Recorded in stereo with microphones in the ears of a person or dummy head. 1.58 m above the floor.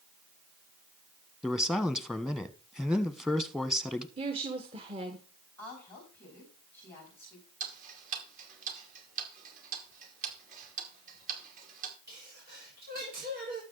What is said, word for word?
There was silence for a minute, and then the first voice said again, "Here she was the head." "I'll help you," she added sweetly.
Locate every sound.
1.4 s a man speaking: 5° left (ahead or behind), 0.9 m
4.2 s a woman speaking: 35° right (ahead or behind), 1.3 m
5.6 s a woman speaking: 20° left (ahead or behind), 5.5 m
7.6 s ticking: 50° right (ahead or behind), 2 m
12.1 s a sneeze: 55° right (ahead or behind), 6.5 m